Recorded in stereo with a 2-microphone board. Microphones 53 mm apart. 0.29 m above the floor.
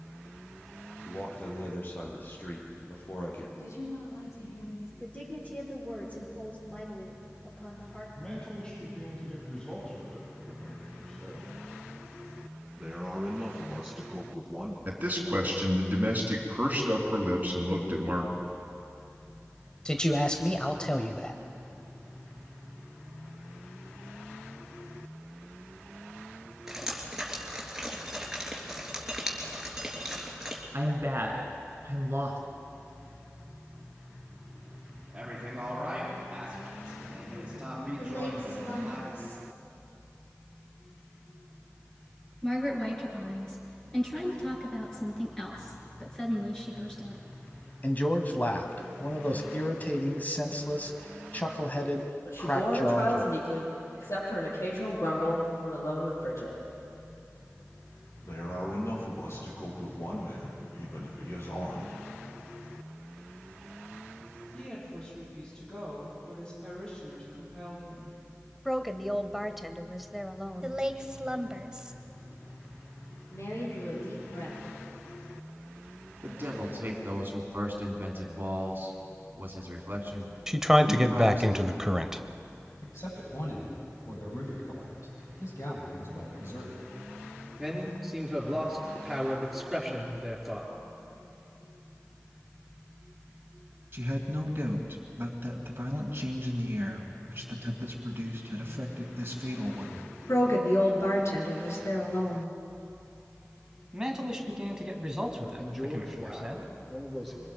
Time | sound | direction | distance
1.1 | a man speaking | 45° left (ahead or behind) | 5.5 m
3.6 | a woman speaking | 85° left | 10 m
5.0 | a woman speaking | 30° left (ahead or behind) | 5.5 m
8.2 | a man speaking | 15° left (ahead or behind) | 8 m
12.8 | a man speaking | 5° right (ahead or behind) | 3 m
14.8 | a man speaking | 30° right (ahead or behind) | 3.5 m
19.9 | a man speaking | 15° left (ahead or behind) | 1.0 m
26.7 | dripping | 10° right (ahead or behind) | 3 m
30.7 | a man speaking | 55° right (ahead or behind) | 3 m
35.1 | a man speaking | 15° right (ahead or behind) | 8.5 m
38.0 | a woman speaking | 45° left (ahead or behind) | 9 m
42.4 | a woman speaking | 10° left (ahead or behind) | 5 m
47.8 | a man speaking | 35° left (ahead or behind) | 1.6 m
52.2 | a woman speaking | 65° left (ahead or behind) | 7.5 m
58.2 | a man speaking | 60° left (ahead or behind) | 8 m
64.5 | a woman speaking | 15° left (ahead or behind) | 9.5 m
68.7 | a woman speaking | centre (ahead or behind) | 0.9 m
70.6 | a woman speaking | 15° right (ahead or behind) | 1.2 m
73.3 | a woman speaking | 75° left (ahead or behind) | 9.5 m
76.2 | a man speaking | 40° right (ahead or behind) | 3 m
80.5 | a man speaking | 10° right (ahead or behind) | 0.9 m
82.8 | a man speaking | 65° left (ahead or behind) | 9.5 m
87.6 | a man speaking | centre (ahead or behind) | 5 m
93.9 | a man speaking | 45° right (ahead or behind) | 2 m
100.3 | a woman speaking | 60° left (ahead or behind) | 3.5 m
103.9 | a man speaking | 10° right (ahead or behind) | 2.5 m
105.6 | a man speaking | 5° left (ahead or behind) | 5 m